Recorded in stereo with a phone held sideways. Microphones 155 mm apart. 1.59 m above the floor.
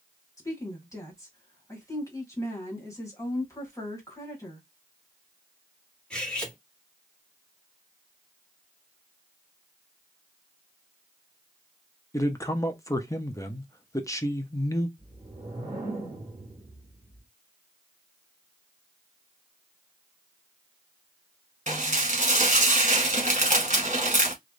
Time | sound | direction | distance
0.4 | a woman speaking | 20° left (ahead or behind) | 1.7 m
6.1 | cutlery clinking | 5° left (ahead or behind) | 1.6 m
12.1 | a man speaking | 20° left (ahead or behind) | 0.7 m
15.0 | a whoosh | 25° right (ahead or behind) | 1.7 m
21.7 | dishes clattering | 50° right (ahead or behind) | 1.2 m